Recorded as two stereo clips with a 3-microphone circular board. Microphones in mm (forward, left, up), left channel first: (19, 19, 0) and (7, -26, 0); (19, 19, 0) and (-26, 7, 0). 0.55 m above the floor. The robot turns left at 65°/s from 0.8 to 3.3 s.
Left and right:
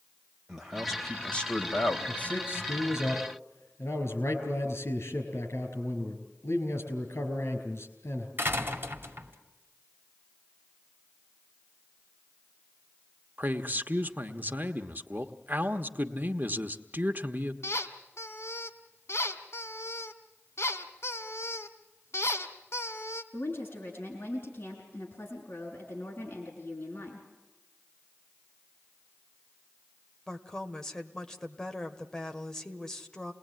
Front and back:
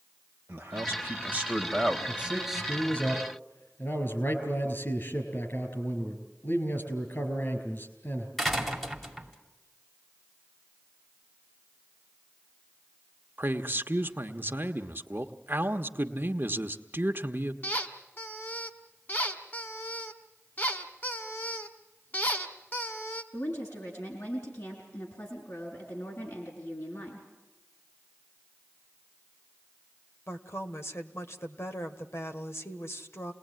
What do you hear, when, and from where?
0.5 s a man speaking: 175° left, 3 m; by 2.0 s 100° left, 3 m
2.1 s a man speaking: 135° left, 4.5 m; by 8.3 s 55° left, 4.5 m
8.4 s a door slam: 65° right, 2.5 m
13.4 s a man speaking: 135° right, 1.1 m
17.6 s a squeak: 65° left, 1.8 m
23.3 s a woman speaking: 25° left, 5 m
30.3 s a woman speaking: straight ahead, 1.8 m